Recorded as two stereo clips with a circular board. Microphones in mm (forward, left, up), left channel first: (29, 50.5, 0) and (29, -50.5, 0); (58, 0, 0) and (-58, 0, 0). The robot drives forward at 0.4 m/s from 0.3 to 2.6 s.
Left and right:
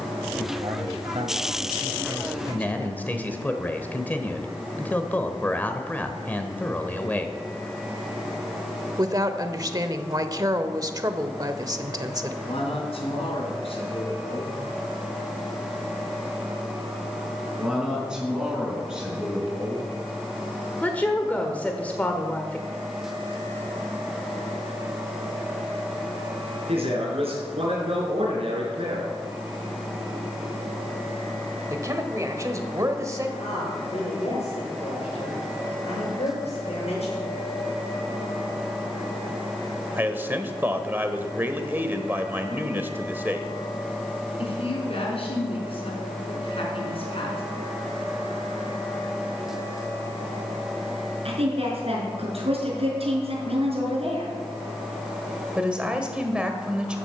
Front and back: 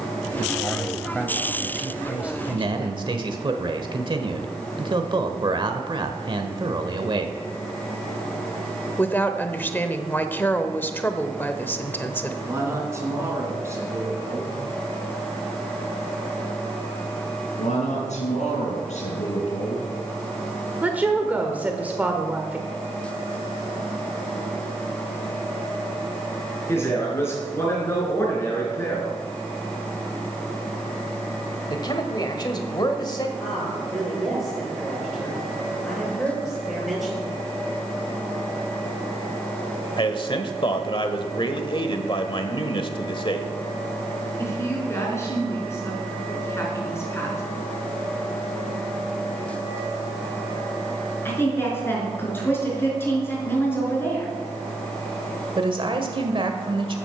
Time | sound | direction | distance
0.4 | a man speaking | 75° right | 1.8 m
2.5 | a man speaking | 155° left | 1.1 m
9.0 | a woman speaking | 65° right | 1.0 m
12.4 | a man speaking | 115° left | 3.5 m
17.6 | a man speaking | 10° right | 4.5 m
20.8 | a woman speaking | 130° left | 1.4 m
26.7 | a man speaking | 70° right | 4 m
31.7 | a man speaking | 40° right | 1.7 m
33.4 | a woman speaking | 90° left | 7.5 m
40.0 | a man speaking | 25° right | 1.3 m
44.4 | a woman speaking | 65° left | 5 m
51.2 | a woman speaking | 70° right | 4.5 m
55.6 | a woman speaking | 165° right | 1.8 m